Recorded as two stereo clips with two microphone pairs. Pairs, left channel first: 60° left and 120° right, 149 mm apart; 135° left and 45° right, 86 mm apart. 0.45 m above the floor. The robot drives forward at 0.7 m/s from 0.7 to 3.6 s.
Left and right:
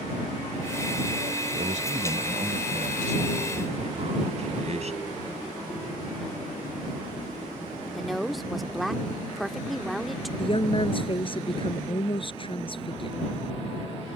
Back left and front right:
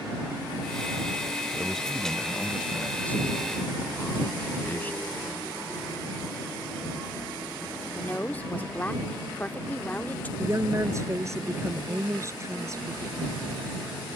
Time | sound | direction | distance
1.5 | a man speaking | 135° right | ?
7.9 | a woman speaking | 145° left | ?
10.4 | a woman speaking | 10° left | ?